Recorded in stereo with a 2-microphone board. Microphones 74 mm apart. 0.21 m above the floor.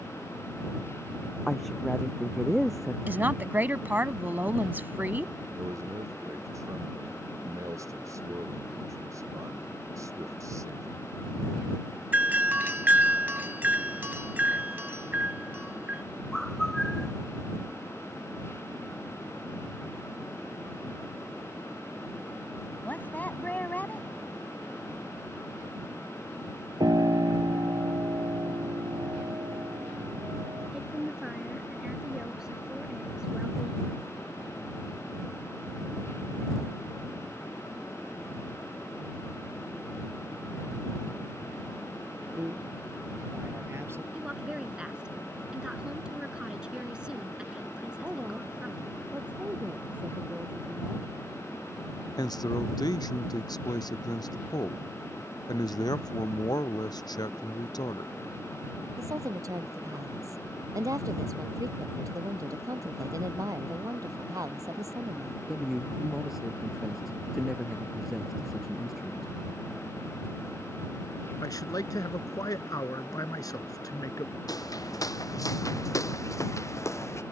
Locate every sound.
1.5 s a woman speaking: centre (ahead or behind)
3.1 s a woman speaking: 25° right (ahead or behind)
5.6 s a man speaking: 50° right (ahead or behind)
12.1 s a doorbell: 25° right (ahead or behind)
16.3 s a bird: 5° left (ahead or behind)
22.8 s a woman speaking: 25° left (ahead or behind)
26.8 s a piano: 80° right
30.7 s a woman speaking: 10° right (ahead or behind)
42.4 s a man speaking: 40° right (ahead or behind)
44.1 s a woman speaking: 15° right (ahead or behind)
48.0 s a woman speaking: 20° right (ahead or behind)
52.2 s a man speaking: 75° left (ahead or behind)
59.0 s a woman speaking: 55° right (ahead or behind)
65.5 s a man speaking: 5° right (ahead or behind)
71.4 s a man speaking: 60° left (ahead or behind)
74.5 s footsteps: 60° left (ahead or behind); by 77.2 s 40° left (ahead or behind)